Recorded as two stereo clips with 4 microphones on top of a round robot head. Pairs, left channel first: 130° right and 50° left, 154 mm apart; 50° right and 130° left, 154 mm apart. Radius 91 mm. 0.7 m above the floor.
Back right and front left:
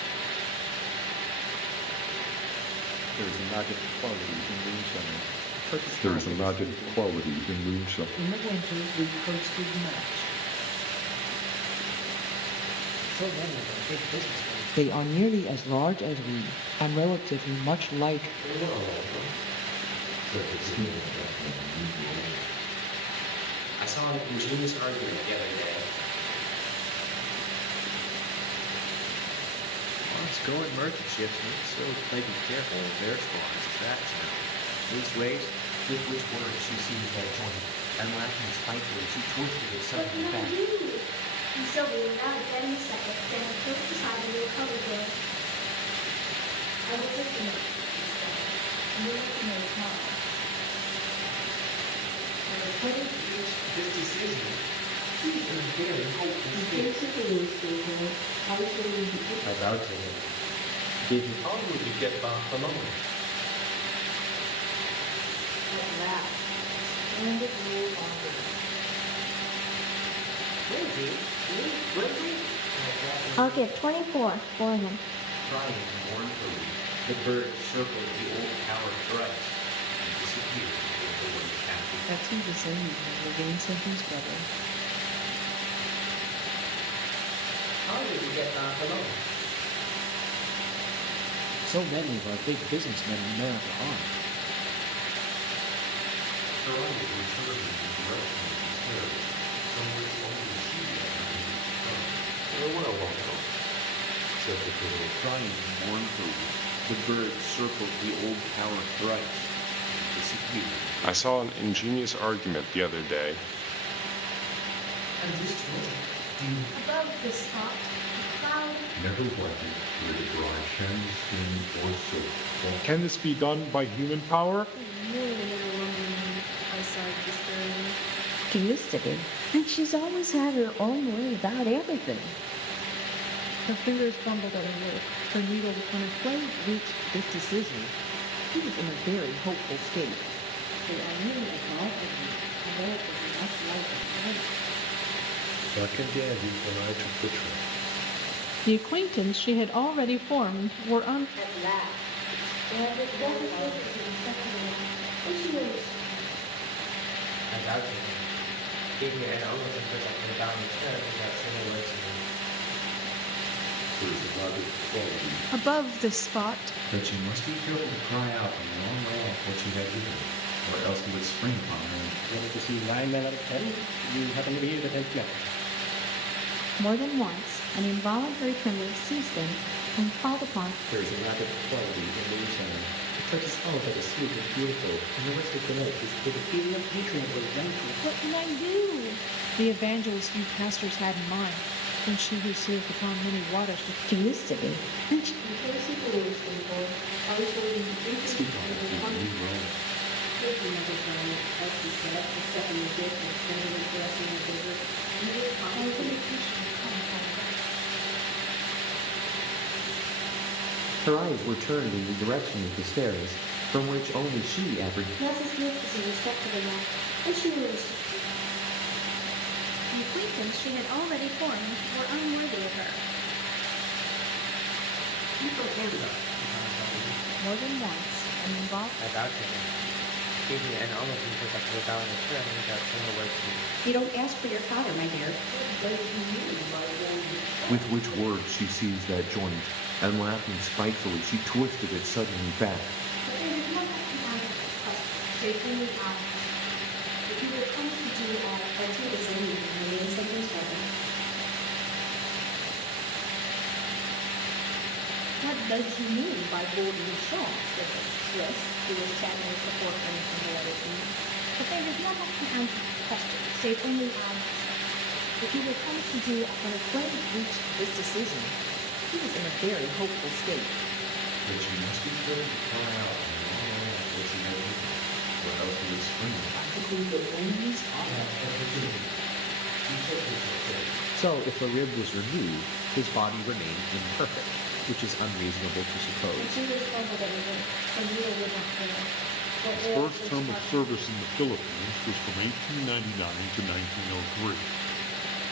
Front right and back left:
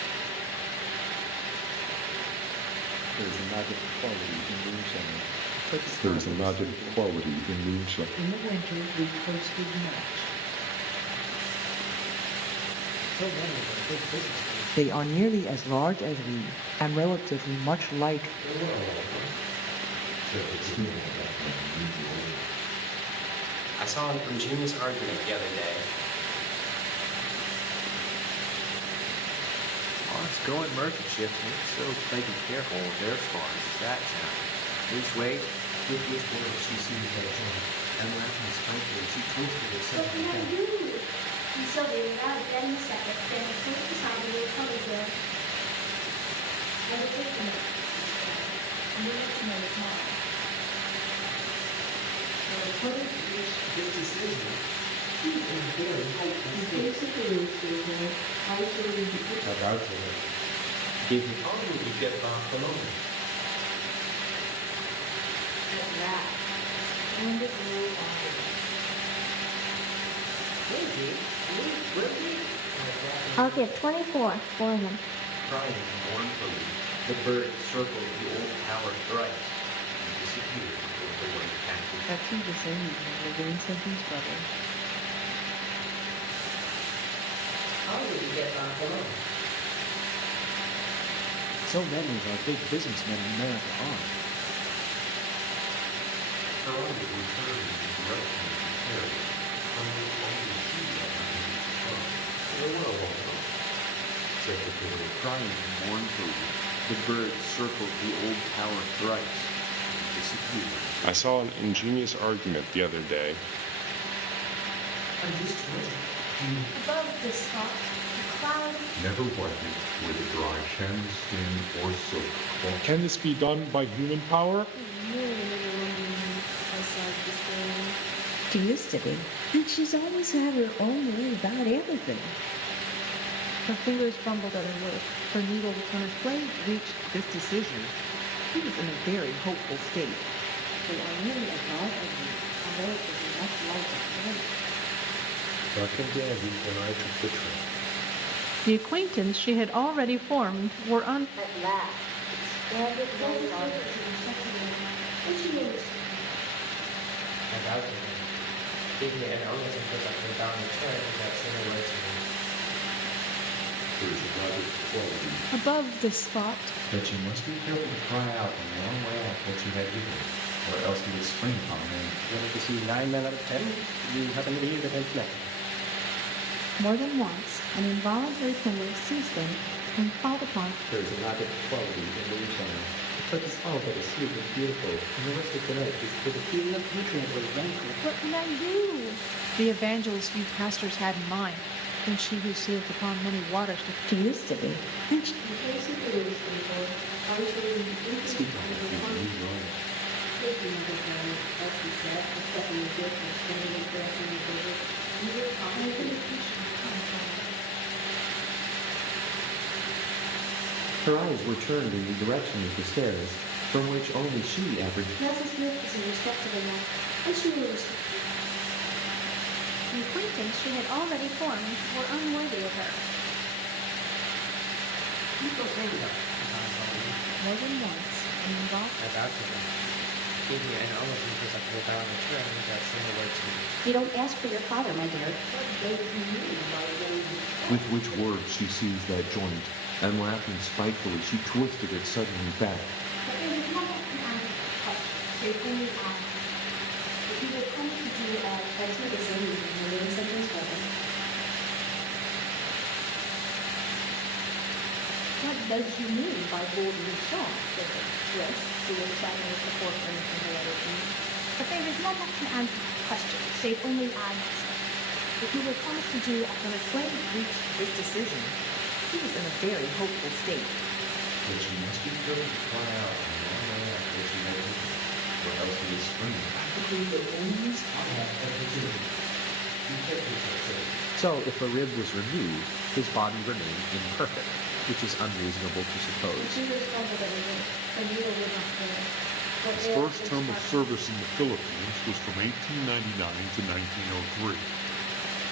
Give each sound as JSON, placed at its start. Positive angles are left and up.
{"t": 3.2, "sound": "a man speaking", "azimuth_deg": 120, "distance_m": 1.2}
{"t": 6.0, "sound": "a man speaking", "azimuth_deg": 160, "distance_m": 1.2}
{"t": 8.2, "sound": "a woman speaking", "azimuth_deg": 120, "distance_m": 1.8}
{"t": 13.1, "sound": "a man speaking", "azimuth_deg": 10, "distance_m": 2.5}
{"t": 14.8, "sound": "a woman speaking", "azimuth_deg": -115, "distance_m": 0.6}
{"t": 18.4, "sound": "a man speaking", "azimuth_deg": 100, "distance_m": 9.0}
{"t": 20.6, "sound": "a man speaking", "azimuth_deg": 70, "distance_m": 6.5}
{"t": 23.8, "sound": "a man speaking", "azimuth_deg": -140, "distance_m": 3.0}
{"t": 30.1, "sound": "a man speaking", "azimuth_deg": -130, "distance_m": 1.3}
{"t": 35.9, "sound": "a man speaking", "azimuth_deg": -35, "distance_m": 2.0}
{"t": 39.9, "sound": "a woman speaking", "azimuth_deg": 80, "distance_m": 8.5}
{"t": 46.9, "sound": "a woman speaking", "azimuth_deg": 125, "distance_m": 8.5}
{"t": 52.5, "sound": "a woman speaking", "azimuth_deg": 5, "distance_m": 6.0}
{"t": 56.5, "sound": "a woman speaking", "azimuth_deg": 110, "distance_m": 5.5}
{"t": 59.5, "sound": "a man speaking", "azimuth_deg": 165, "distance_m": 1.4}
{"t": 61.4, "sound": "a man speaking", "azimuth_deg": 135, "distance_m": 4.5}
{"t": 65.7, "sound": "a woman speaking", "azimuth_deg": -15, "distance_m": 3.5}
{"t": 70.7, "sound": "a man speaking", "azimuth_deg": 135, "distance_m": 7.0}
{"t": 73.4, "sound": "a woman speaking", "azimuth_deg": -100, "distance_m": 0.7}
{"t": 75.5, "sound": "a man speaking", "azimuth_deg": 50, "distance_m": 4.0}
{"t": 82.1, "sound": "a woman speaking", "azimuth_deg": 30, "distance_m": 0.9}
{"t": 87.9, "sound": "a man speaking", "azimuth_deg": 70, "distance_m": 8.5}
{"t": 91.7, "sound": "a man speaking", "azimuth_deg": 5, "distance_m": 0.9}
{"t": 96.7, "sound": "a man speaking", "azimuth_deg": 50, "distance_m": 5.0}
{"t": 102.5, "sound": "a man speaking", "azimuth_deg": -10, "distance_m": 2.5}
{"t": 105.2, "sound": "a man speaking", "azimuth_deg": 10, "distance_m": 1.2}
{"t": 111.0, "sound": "a man speaking", "azimuth_deg": 140, "distance_m": 0.6}
{"t": 115.2, "sound": "a man speaking", "azimuth_deg": 10, "distance_m": 7.0}
{"t": 116.7, "sound": "a woman speaking", "azimuth_deg": 35, "distance_m": 4.5}
{"t": 119.0, "sound": "a man speaking", "azimuth_deg": -135, "distance_m": 2.5}
{"t": 122.8, "sound": "a man speaking", "azimuth_deg": 150, "distance_m": 0.6}
{"t": 124.8, "sound": "a woman speaking", "azimuth_deg": -65, "distance_m": 1.2}
{"t": 128.5, "sound": "a woman speaking", "azimuth_deg": -50, "distance_m": 0.8}
{"t": 133.7, "sound": "a woman speaking", "azimuth_deg": -110, "distance_m": 0.9}
{"t": 135.9, "sound": "a woman speaking", "azimuth_deg": 45, "distance_m": 0.8}
{"t": 140.9, "sound": "a woman speaking", "azimuth_deg": 50, "distance_m": 1.3}
{"t": 145.8, "sound": "a man speaking", "azimuth_deg": 70, "distance_m": 1.0}
{"t": 148.7, "sound": "a woman speaking", "azimuth_deg": -155, "distance_m": 0.6}
{"t": 151.4, "sound": "a woman speaking", "azimuth_deg": -170, "distance_m": 3.5}
{"t": 153.2, "sound": "a woman speaking", "azimuth_deg": 130, "distance_m": 3.0}
{"t": 157.5, "sound": "a man speaking", "azimuth_deg": 70, "distance_m": 4.0}
{"t": 164.0, "sound": "a man speaking", "azimuth_deg": 85, "distance_m": 8.5}
{"t": 165.5, "sound": "a woman speaking", "azimuth_deg": -45, "distance_m": 0.7}
{"t": 166.9, "sound": "a man speaking", "azimuth_deg": 60, "distance_m": 4.0}
{"t": 172.2, "sound": "a man speaking", "azimuth_deg": -170, "distance_m": 1.5}
{"t": 176.8, "sound": "a woman speaking", "azimuth_deg": 145, "distance_m": 1.0}
{"t": 180.9, "sound": "a man speaking", "azimuth_deg": 30, "distance_m": 2.0}
{"t": 186.5, "sound": "a man speaking", "azimuth_deg": -170, "distance_m": 2.0}
{"t": 188.0, "sound": "a woman speaking", "azimuth_deg": -115, "distance_m": 0.8}
{"t": 189.6, "sound": "a woman speaking", "azimuth_deg": -135, "distance_m": 0.6}
{"t": 194.1, "sound": "a woman speaking", "azimuth_deg": -95, "distance_m": 1.2}
{"t": 195.4, "sound": "a woman speaking", "azimuth_deg": 100, "distance_m": 5.0}
{"t": 198.3, "sound": "a man speaking", "azimuth_deg": 95, "distance_m": 1.9}
{"t": 200.4, "sound": "a woman speaking", "azimuth_deg": 55, "distance_m": 7.5}
{"t": 205.7, "sound": "a woman speaking", "azimuth_deg": 0, "distance_m": 4.0}
{"t": 211.1, "sound": "a man speaking", "azimuth_deg": 105, "distance_m": 1.0}
{"t": 215.2, "sound": "a woman speaking", "azimuth_deg": 100, "distance_m": 1.8}
{"t": 219.9, "sound": "a woman speaking", "azimuth_deg": 60, "distance_m": 1.4}
{"t": 225.4, "sound": "a man speaking", "azimuth_deg": 65, "distance_m": 5.0}
{"t": 227.4, "sound": "a woman speaking", "azimuth_deg": 155, "distance_m": 1.0}
{"t": 229.0, "sound": "a man speaking", "azimuth_deg": 150, "distance_m": 1.4}
{"t": 233.8, "sound": "a woman speaking", "azimuth_deg": -165, "distance_m": 2.0}
{"t": 235.5, "sound": "a woman speaking", "azimuth_deg": 60, "distance_m": 8.0}
{"t": 237.7, "sound": "a man speaking", "azimuth_deg": -15, "distance_m": 1.0}
{"t": 243.3, "sound": "a woman speaking", "azimuth_deg": 35, "distance_m": 7.0}
{"t": 248.8, "sound": "a woman speaking", "azimuth_deg": 15, "distance_m": 6.0}
{"t": 255.4, "sound": "a woman speaking", "azimuth_deg": 10, "distance_m": 1.8}
{"t": 261.6, "sound": "a woman speaking", "azimuth_deg": 40, "distance_m": 1.2}
{"t": 266.6, "sound": "a woman speaking", "azimuth_deg": 10, "distance_m": 1.1}
{"t": 271.4, "sound": "a man speaking", "azimuth_deg": 70, "distance_m": 5.0}
{"t": 276.5, "sound": "a woman speaking", "azimuth_deg": 100, "distance_m": 4.0}
{"t": 277.9, "sound": "a man speaking", "azimuth_deg": 80, "distance_m": 4.5}
{"t": 281.2, "sound": "a man speaking", "azimuth_deg": -110, "distance_m": 0.6}
{"t": 286.4, "sound": "a woman speaking", "azimuth_deg": 100, "distance_m": 2.5}
{"t": 289.7, "sound": "a man speaking", "azimuth_deg": -175, "distance_m": 0.6}